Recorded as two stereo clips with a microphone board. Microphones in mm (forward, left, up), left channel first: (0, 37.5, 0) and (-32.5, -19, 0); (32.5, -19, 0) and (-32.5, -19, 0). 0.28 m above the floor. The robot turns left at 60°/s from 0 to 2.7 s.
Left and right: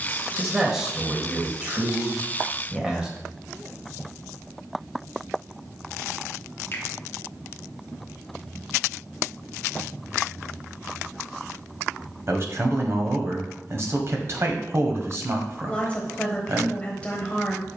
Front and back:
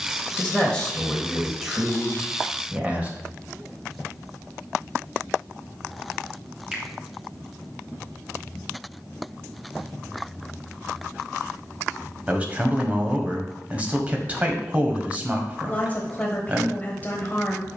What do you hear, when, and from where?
0.4 s a man speaking: 30° right, 1.5 m; by 3.1 s 170° right, 1.5 m
6.7 s a finger snap: 100° left, 1.4 m
12.3 s a man speaking: 120° right, 1.2 m
15.7 s a woman speaking: 15° left, 1.1 m